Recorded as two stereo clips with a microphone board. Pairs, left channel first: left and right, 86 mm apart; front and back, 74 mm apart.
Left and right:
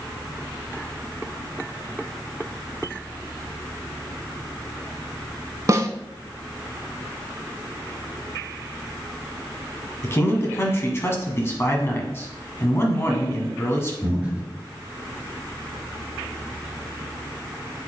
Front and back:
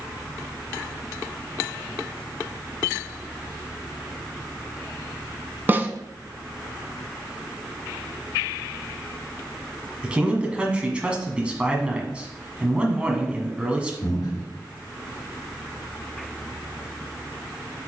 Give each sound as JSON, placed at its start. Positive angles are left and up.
{"t": 5.7, "sound": "a snare drum", "azimuth_deg": -125, "distance_m": 0.8}
{"t": 10.0, "sound": "a man speaking", "azimuth_deg": 120, "distance_m": 1.6}
{"t": 14.0, "sound": "breathing", "azimuth_deg": -15, "distance_m": 2.5}